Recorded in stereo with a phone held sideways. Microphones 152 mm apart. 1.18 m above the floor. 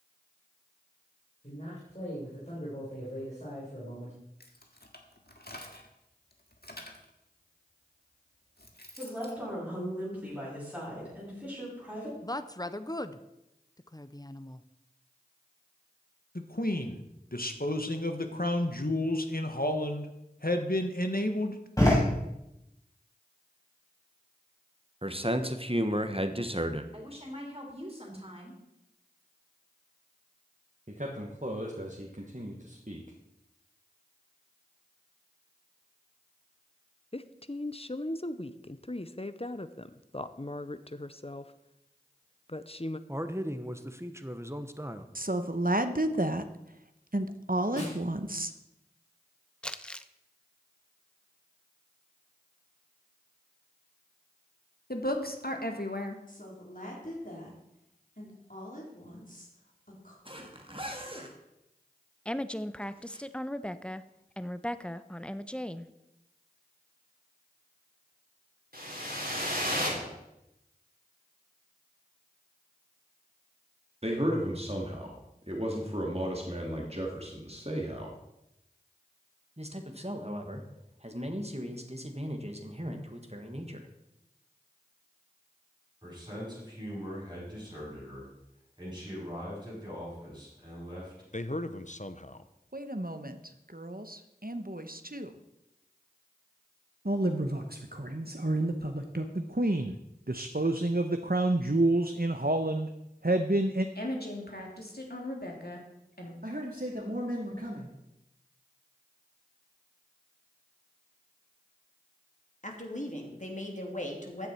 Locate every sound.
1.4 s a man speaking: 45° left (ahead or behind), 3.5 m
4.4 s keys jangling: 80° left, 1.6 m
9.0 s a woman speaking: 10° right (ahead or behind), 9 m
12.2 s a woman speaking: 25° left (ahead or behind), 0.6 m
16.4 s a man speaking: 70° left (ahead or behind), 1.3 m
21.8 s a door slam: 20° left (ahead or behind), 4.5 m
25.0 s a man speaking: 35° right (ahead or behind), 1.0 m
26.9 s a woman speaking: 35° right (ahead or behind), 3 m
30.9 s a man speaking: 50° right (ahead or behind), 1.4 m
37.1 s a woman speaking: 40° left (ahead or behind), 0.6 m
43.1 s a man speaking: 15° right (ahead or behind), 0.9 m
45.1 s a woman speaking: 65° right (ahead or behind), 0.8 m
47.8 s a snare drum: 45° left (ahead or behind), 3 m
49.6 s crumpling: 5° left (ahead or behind), 0.5 m
54.9 s a woman speaking: 75° left (ahead or behind), 1.6 m
56.3 s a woman speaking: 55° left (ahead or behind), 3.5 m
60.2 s a zipper: 35° right (ahead or behind), 1.7 m
62.2 s a woman speaking: 5° left (ahead or behind), 0.6 m
68.7 s a whoosh: 65° right (ahead or behind), 3.5 m
74.0 s a man speaking: 40° right (ahead or behind), 1.9 m
79.6 s a man speaking: 40° right (ahead or behind), 1.6 m
86.0 s a man speaking: 30° right (ahead or behind), 8 m
91.3 s a man speaking: 50° left (ahead or behind), 0.8 m
92.7 s a woman speaking: 65° right (ahead or behind), 0.9 m
97.0 s a man speaking: 75° right (ahead or behind), 0.9 m
99.3 s a man speaking: 70° right (ahead or behind), 0.7 m
104.0 s a woman speaking: 80° left, 3 m
106.4 s a man speaking: 75° right (ahead or behind), 2.0 m
112.6 s a woman speaking: 50° left (ahead or behind), 2.5 m